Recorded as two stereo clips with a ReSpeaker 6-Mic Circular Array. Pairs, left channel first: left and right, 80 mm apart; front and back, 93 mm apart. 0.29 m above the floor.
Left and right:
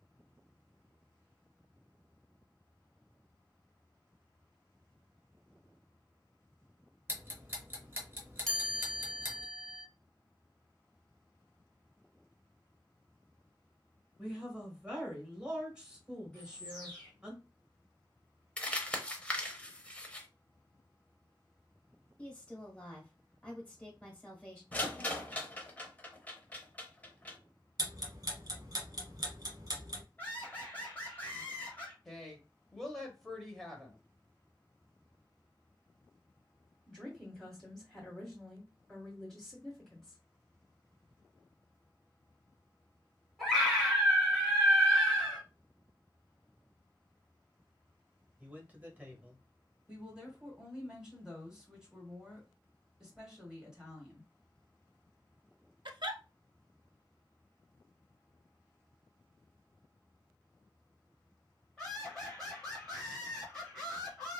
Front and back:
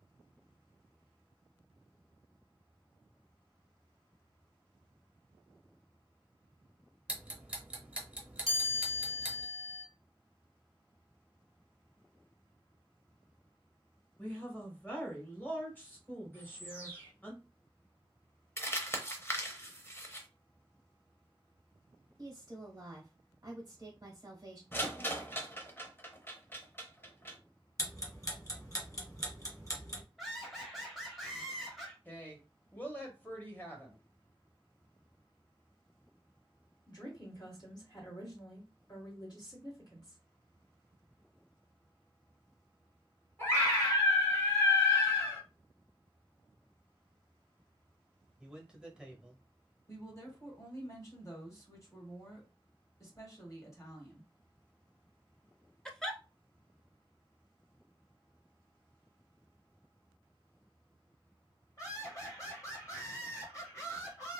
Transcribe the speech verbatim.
We have a very large school this year. Huh? He is still alive. I would stake my salvation. Hey, we'll let Ferdy have him. Drinking customs had originally a religious significance. He went to the table. We will therefore only mention those which were more especially Italian.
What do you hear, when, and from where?
7.1 s ticking: 120° right, 0.8 m
8.5 s a chime: 5° left, 2 m
14.2 s a woman speaking: 30° right, 1.2 m
16.3 s a bird: 30° left, 1.3 m
18.6 s crumpling: 30° left, 0.6 m
22.2 s a woman speaking: 160° left, 1.3 m
24.7 s a rattle: 40° left, 0.6 m
27.8 s ticking: 55° right, 0.9 m
30.2 s laughter: 85° left, 0.9 m
32.0 s a woman speaking: 10° left, 0.9 m
36.9 s a woman speaking: 5° left, 2 m
43.4 s a scream: 5° left, 1.1 m
48.4 s a man speaking: 115° right, 0.9 m
49.9 s a woman speaking: 15° right, 1.5 m
55.9 s a giggle: 85° right, 0.6 m
61.8 s laughter: 10° left, 1.7 m